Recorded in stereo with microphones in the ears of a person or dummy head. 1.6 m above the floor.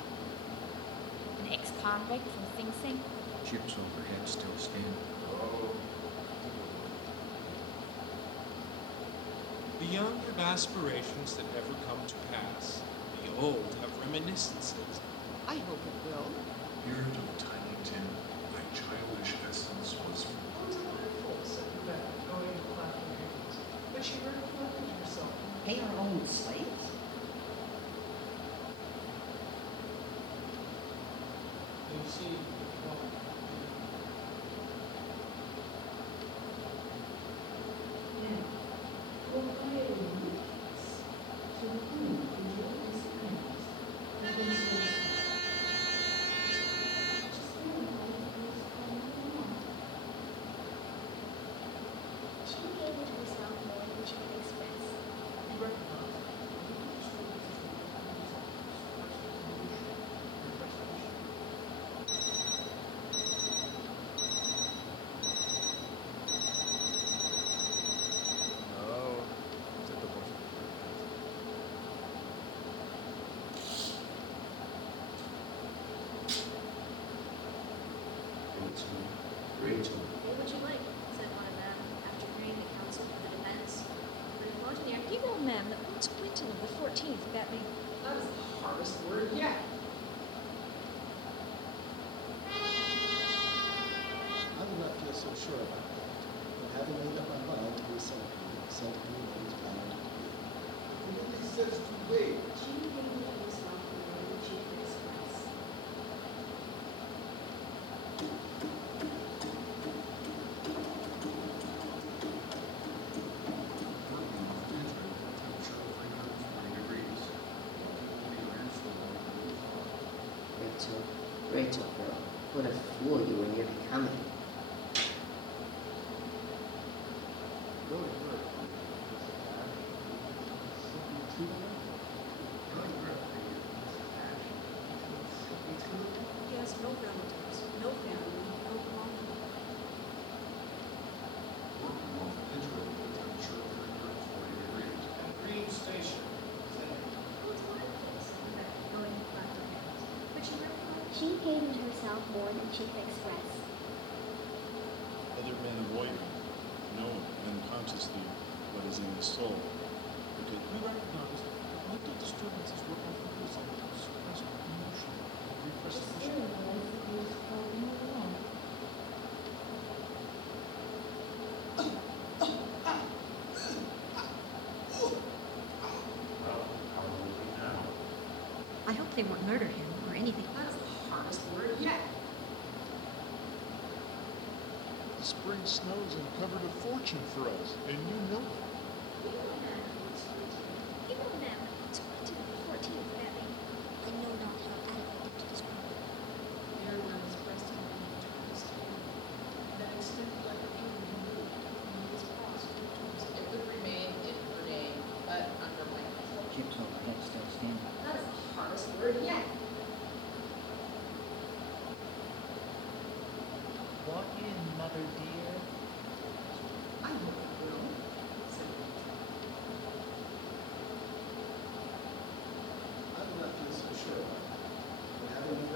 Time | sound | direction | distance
1.4 | a woman speaking | 40° left (ahead or behind) | 0.7 m
3.5 | a man speaking | 80° right | 0.8 m
5.0 | a man speaking | 35° right (ahead or behind) | 4.5 m
9.8 | a man speaking | 50° left (ahead or behind) | 0.9 m
15.5 | a woman speaking | centre (ahead or behind) | 0.7 m
16.8 | a man speaking | 75° right (ahead or behind) | 3 m
20.5 | a woman speaking | centre (ahead or behind) | 6.5 m
25.6 | a man speaking | 10° right (ahead or behind) | 1.6 m
31.9 | a man speaking | centre (ahead or behind) | 8.5 m
38.2 | a woman speaking | 45° right (ahead or behind) | 5 m
44.2 | a trumpet | 45° right (ahead or behind) | 8.5 m
47.3 | a woman speaking | 10° left (ahead or behind) | 7.5 m
52.5 | a woman speaking | 35° left (ahead or behind) | 6 m
55.5 | a man speaking | 10° left (ahead or behind) | 8 m
62.1 | an alarm clock | 35° left (ahead or behind) | 4.5 m
68.6 | a man speaking | 20° left (ahead or behind) | 0.5 m
73.5 | tape being pulled | 65° right (ahead or behind) | 5 m
78.5 | a woman speaking | 70° right (ahead or behind) | 4 m
80.2 | a woman speaking | 80° right | 1.4 m
85.1 | a woman speaking | 30° left (ahead or behind) | 0.7 m
88.0 | a woman speaking | 5° left (ahead or behind) | 4.5 m
92.5 | a trumpet | 45° left (ahead or behind) | 5 m
94.5 | a man speaking | 30° right (ahead or behind) | 1.8 m
100.9 | a man speaking | 40° right (ahead or behind) | 5.5 m
102.5 | a woman speaking | 25° right (ahead or behind) | 3.5 m
108.2 | keys jangling | 35° left (ahead or behind) | 4 m
114.0 | a man speaking | 80° right | 3 m
120.6 | a woman speaking | 25° left (ahead or behind) | 3 m
125.0 | a clap | 40° right (ahead or behind) | 7.5 m
127.8 | a man speaking | 25° right (ahead or behind) | 1.3 m
132.6 | a man speaking | 70° right (ahead or behind) | 7.5 m
136.5 | a woman speaking | 65° left (ahead or behind) | 4 m
141.7 | a man speaking | 35° left (ahead or behind) | 5 m
145.2 | a man speaking | 35° right (ahead or behind) | 8 m
147.4 | a woman speaking | 75° right (ahead or behind) | 1.4 m
151.1 | a woman speaking | 25° right (ahead or behind) | 0.7 m
155.4 | a man speaking | 35° right (ahead or behind) | 1.1 m
160.7 | a man speaking | 30° right (ahead or behind) | 1.0 m
165.9 | a woman speaking | 50° left (ahead or behind) | 1.8 m
171.8 | a shout | 75° left (ahead or behind) | 3 m
176.4 | a man speaking | 80° left | 4 m
178.9 | a woman speaking | 65° right (ahead or behind) | 0.9 m
180.5 | a woman speaking | 80° right | 3.5 m
185.2 | a man speaking | 30° left (ahead or behind) | 0.7 m
189.2 | a woman speaking | 60° right (ahead or behind) | 4.5 m
191.1 | a woman speaking | 55° left (ahead or behind) | 1.5 m
194.0 | a woman speaking | 35° right (ahead or behind) | 0.7 m
196.7 | a woman speaking | 80° left | 3 m
203.3 | a woman speaking | 30° left (ahead or behind) | 5.5 m
206.5 | a man speaking | 30° right (ahead or behind) | 0.6 m
208.0 | a woman speaking | 40° left (ahead or behind) | 5.5 m
214.0 | a man speaking | 5° left (ahead or behind) | 0.9 m
217.0 | a woman speaking | 80° right | 2 m
223.1 | a man speaking | 45° left (ahead or behind) | 4.5 m